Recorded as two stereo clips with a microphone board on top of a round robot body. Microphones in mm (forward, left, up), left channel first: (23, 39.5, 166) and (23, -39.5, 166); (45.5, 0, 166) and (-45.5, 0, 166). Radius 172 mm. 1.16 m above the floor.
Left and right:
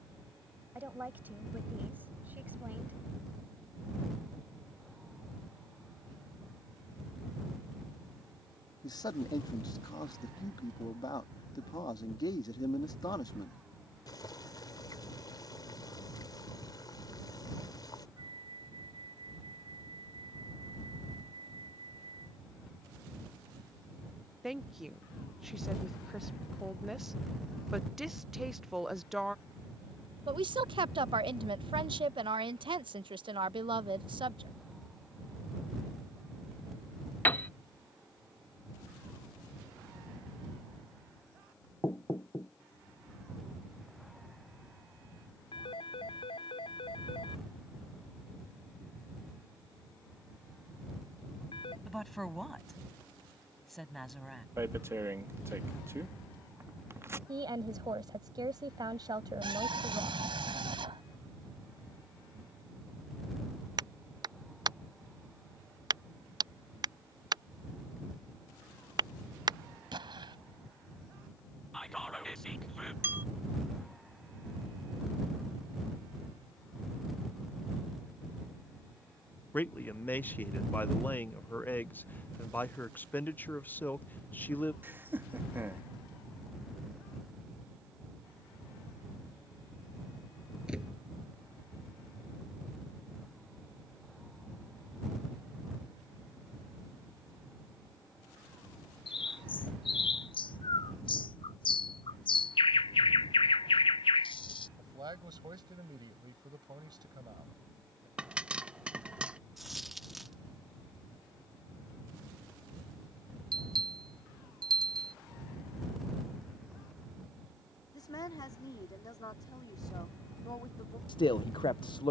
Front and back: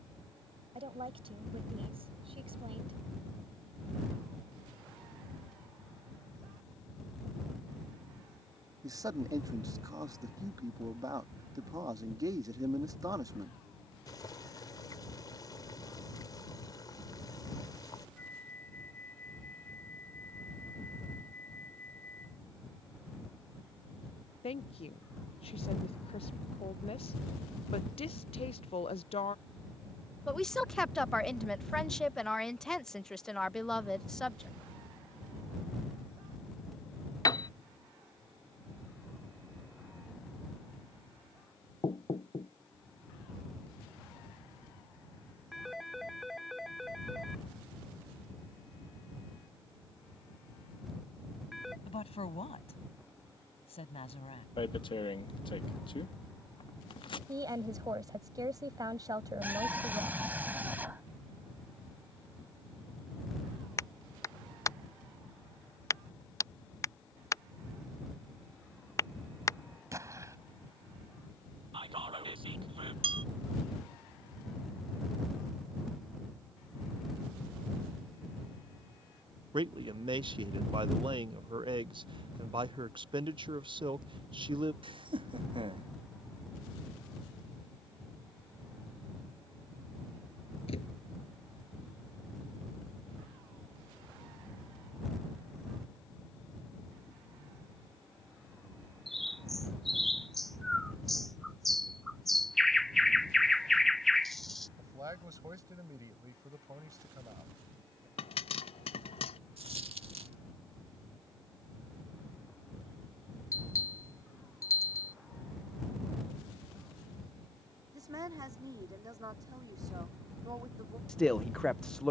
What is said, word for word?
I don't like to, with these, she explained. His sudden entrance caused the few people about to pause and gaze at him in astonishment. Thank you, she said with crisp coldness, but distasteful as dark. But we still kept up our intimate friendship and our intense interest in our beloved subject. But for what? Said Mazarin. Paper-tearing, take two. He and his horse had scarcely found shelter amongst the rocks. Greatly emaciated by the laying of her eggs and by her expenditure of silk, she lived. The flag was hoisted immediately for the ponies to come out. Man has need and does not tell you so, nor with the voice. Still he crept slowly.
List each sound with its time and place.
0.8 s a woman speaking: 160° right
8.8 s a man speaking: 130° left
14.1 s boiling: 50° left
18.2 s a flute: 70° right
24.4 s a woman speaking: 5° right
30.3 s a woman speaking: 85° right
37.2 s a piano: 30° left
41.8 s knocking: 35° left
45.5 s a phone ringing: 90° left
51.9 s a woman speaking: straight ahead
54.6 s tearing paper: 30° right
57.3 s a woman speaking: 130° right
59.4 s a scream: 105° right
63.8 s a clap: 55° right
69.9 s an explosion: 120° right
71.7 s whispering: 175° left
73.0 s a bell: 155° right
79.5 s a man speaking: 155° left
84.8 s laughter: 155° right
90.7 s a thud: 10° right
99.1 s a bird: 90° left
104.8 s a man speaking: 125° right
108.2 s a pop: 15° right
109.6 s a dropped coin: straight behind
113.5 s a bell: 60° right
117.9 s a woman speaking: 130° left
121.1 s a man speaking: 80° left